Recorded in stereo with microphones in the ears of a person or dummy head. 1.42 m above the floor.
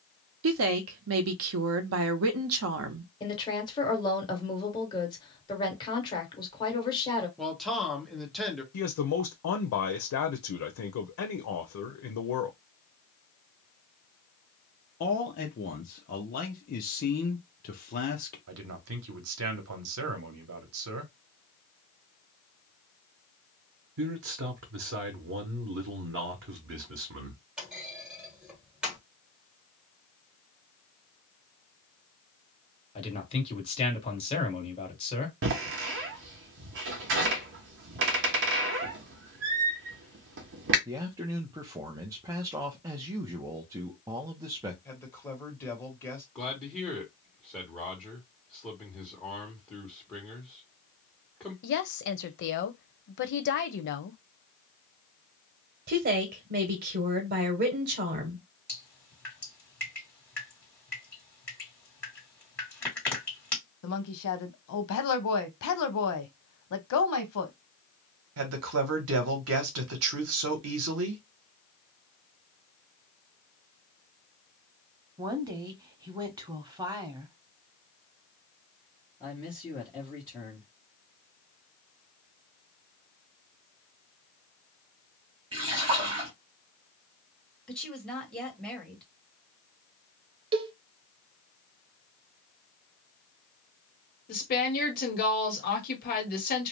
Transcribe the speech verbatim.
Toothache may be cured by a written charm. In the transfer or loan of movable goods, the rent contract was quite overshadowed. While Tom, in the tender, he has the most unbiased attitude, I think, of any author in the world. All at once, a light is seen to flask. I did not think you would stand upon ceremony about it, sir. Spirit stopped beside one little knot of businessmen. I did not think you would stand upon ceremony about it, sir. The afternoon performance passed off as usual to all of the spec. And the clever devil guessed. Glad to hear it, said Roger, slipping his arm through Springer's. Come. Yes, answered Theo, but he died, you know. Toothache may be cured by a written charm. The monkey shouted, "Oh, peddler boy, peddler boy, let go my foot." Had the clever devil guessed at the truth so easily? One day he went to a fire. I miss you at every turn. But she was not yet married. The Spaniards and Gauls occupied the center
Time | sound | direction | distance
0.4 | a woman speaking | 75° right (ahead or behind) | 0.6 m
3.2 | a woman speaking | 20° left (ahead or behind) | 1.3 m
7.4 | a man speaking | 5° right (ahead or behind) | 0.9 m
8.7 | a man speaking | 75° left (ahead or behind) | 0.5 m
15.0 | a man speaking | 40° left (ahead or behind) | 0.6 m
18.5 | a man speaking | 70° right (ahead or behind) | 0.8 m
24.0 | a man speaking | 60° right (ahead or behind) | 0.7 m
27.6 | a clunk | 5° right (ahead or behind) | 1.4 m
33.0 | a man speaking | 25° left (ahead or behind) | 1.4 m
35.4 | a door slam | 55° right (ahead or behind) | 0.7 m
40.9 | a man speaking | 20° right (ahead or behind) | 0.5 m
44.9 | a man speaking | 10° left (ahead or behind) | 1.2 m
46.4 | a man speaking | 10° left (ahead or behind) | 1.2 m
51.6 | a woman speaking | 50° left (ahead or behind) | 0.5 m
55.9 | a woman speaking | 45° right (ahead or behind) | 0.8 m
58.7 | dripping | 5° left (ahead or behind) | 1.7 m
63.8 | a woman speaking | 75° left (ahead or behind) | 0.7 m
68.4 | a man speaking | 70° right (ahead or behind) | 0.9 m
75.2 | a woman speaking | 20° right (ahead or behind) | 0.7 m
79.2 | a man speaking | 15° left (ahead or behind) | 1.0 m
85.5 | a splash | 30° right (ahead or behind) | 1.5 m
87.7 | a woman speaking | centre (ahead or behind) | 1.2 m
90.5 | a cowbell | 35° right (ahead or behind) | 0.6 m
94.3 | a woman speaking | 45° left (ahead or behind) | 1.2 m